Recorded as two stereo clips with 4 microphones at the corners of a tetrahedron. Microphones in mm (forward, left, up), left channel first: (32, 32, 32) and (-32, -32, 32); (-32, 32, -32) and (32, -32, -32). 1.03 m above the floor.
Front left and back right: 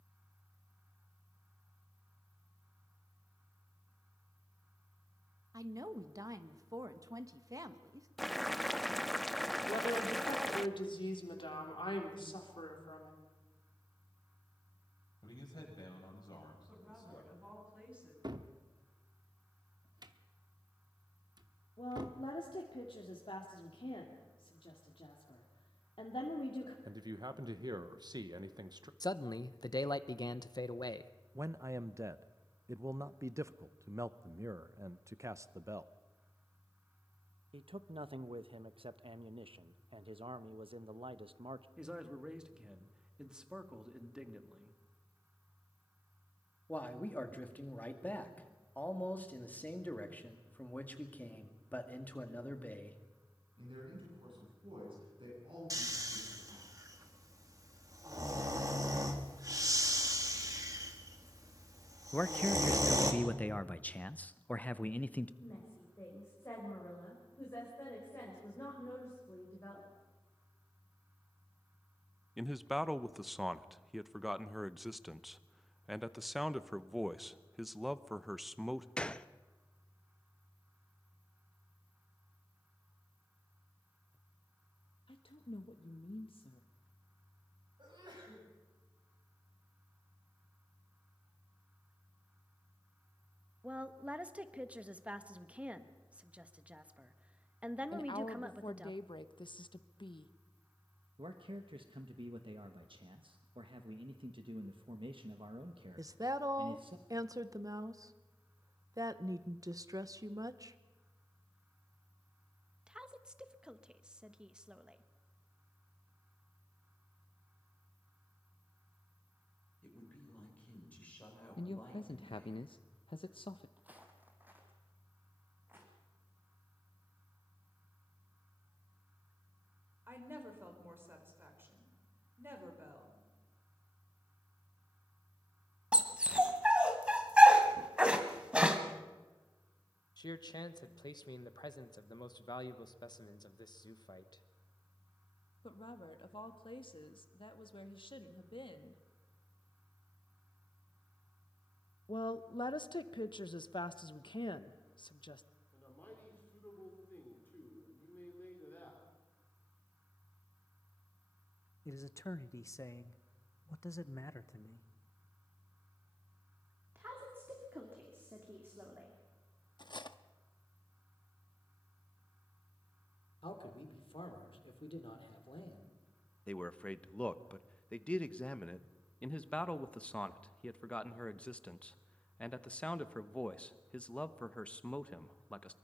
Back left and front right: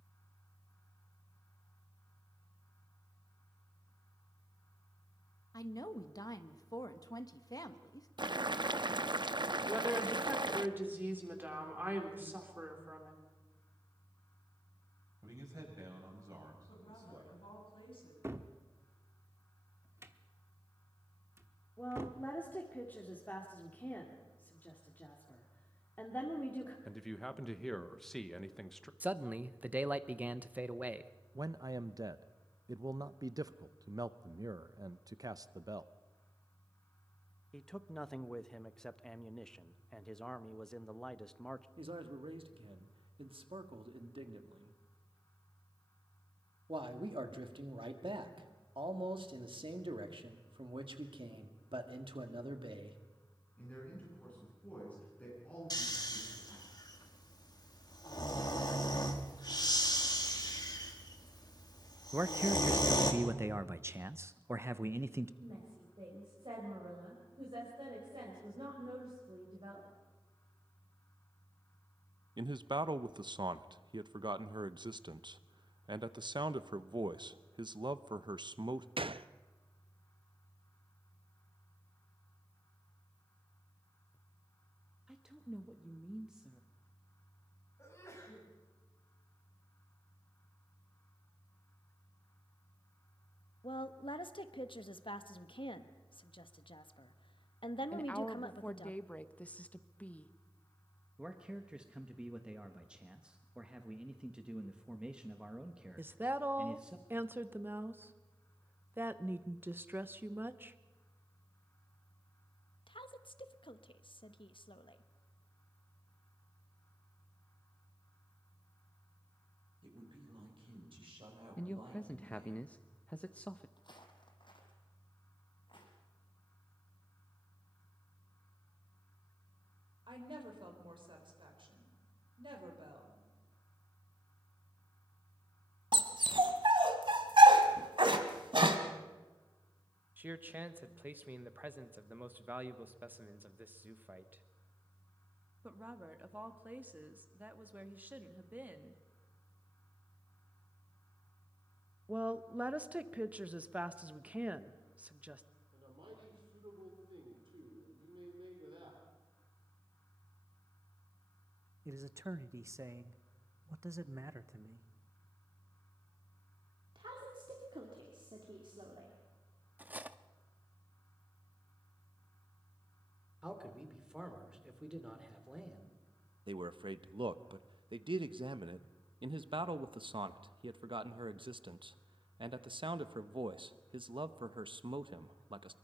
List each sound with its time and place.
5.5 s a woman speaking: 175° left, 1.2 m
8.2 s boiling: 45° right, 0.6 m
9.7 s a woman speaking: 20° left, 3.5 m
15.2 s a man speaking: 5° left, 6.5 m
16.7 s a woman speaking: 145° left, 8 m
18.2 s a cupboard door: 105° right, 1.0 m
21.8 s a woman speaking: 65° left, 2 m
26.9 s a man speaking: 140° right, 1.0 m
29.0 s a man speaking: 20° left, 0.7 m
31.4 s a man speaking: 85° right, 0.6 m
37.5 s a man speaking: 140° right, 0.7 m
41.8 s a man speaking: 55° right, 1.6 m
46.7 s a man speaking: 25° right, 2 m
53.6 s a man speaking: 150° right, 9.5 m
55.7 s snoring: 175° left, 1.9 m
62.1 s a man speaking: 15° right, 0.8 m
65.4 s a woman speaking: 15° right, 4 m
72.4 s a man speaking: 45° right, 0.7 m
79.0 s a gunshot: 35° right, 0.6 m
85.1 s a woman speaking: 35° left, 1.2 m
87.8 s a sneeze: 165° right, 8 m
93.6 s a woman speaking: 150° left, 1.2 m
97.9 s a woman speaking: 60° left, 0.9 m
101.2 s a man speaking: 125° right, 1.2 m
106.0 s a woman speaking: 105° right, 0.9 m
112.9 s a woman speaking: 145° left, 1.1 m
119.8 s a woman speaking: 30° right, 5.5 m
121.6 s a man speaking: 60° left, 0.5 m
123.8 s footsteps: 155° left, 1.9 m; by 125.9 s 160° left, 4 m
130.1 s a woman speaking: 70° right, 4 m
135.9 s a dog barking: 60° right, 1.8 m
140.2 s a man speaking: 20° left, 1.2 m
145.6 s a woman speaking: 25° left, 1.6 m
152.1 s a woman speaking: 30° left, 0.9 m
155.7 s a man speaking: 25° right, 3.5 m
161.8 s a man speaking: straight ahead, 0.8 m
166.9 s a woman speaking: 70° right, 2.5 m
169.8 s cutlery clinking: 25° left, 0.7 m
173.4 s a man speaking: 35° left, 3 m
176.5 s a man speaking: 30° right, 0.8 m
179.2 s a man speaking: 30° right, 0.8 m